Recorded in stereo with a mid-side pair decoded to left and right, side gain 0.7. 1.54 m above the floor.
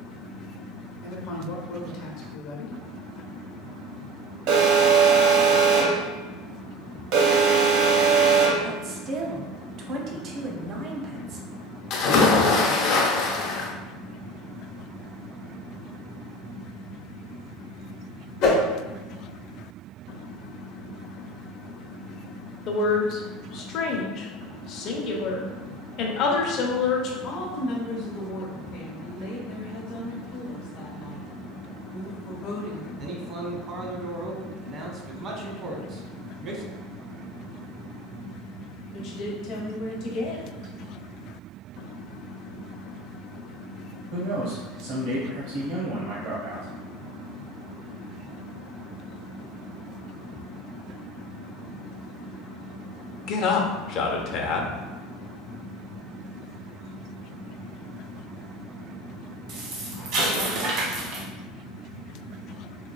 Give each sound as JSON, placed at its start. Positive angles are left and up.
{"t": 1.0, "sound": "a man speaking", "azimuth_deg": 60, "distance_m": 0.8}
{"t": 4.5, "sound": "an alarm", "azimuth_deg": -70, "distance_m": 0.8}
{"t": 8.6, "sound": "a woman speaking", "azimuth_deg": -50, "distance_m": 0.6}
{"t": 11.9, "sound": "a splash", "azimuth_deg": 60, "distance_m": 0.6}
{"t": 18.4, "sound": "a whoosh", "azimuth_deg": 60, "distance_m": 0.8}
{"t": 22.7, "sound": "a woman speaking", "azimuth_deg": 55, "distance_m": 0.6}
{"t": 27.2, "sound": "a woman speaking", "azimuth_deg": 65, "distance_m": 1.0}
{"t": 33.0, "sound": "a man speaking", "azimuth_deg": -40, "distance_m": 0.7}
{"t": 38.9, "sound": "a woman speaking", "azimuth_deg": 60, "distance_m": 1.0}
{"t": 44.1, "sound": "a man speaking", "azimuth_deg": -65, "distance_m": 0.7}
{"t": 53.3, "sound": "a man speaking", "azimuth_deg": 55, "distance_m": 0.6}
{"t": 59.5, "sound": "an explosion", "azimuth_deg": -70, "distance_m": 0.9}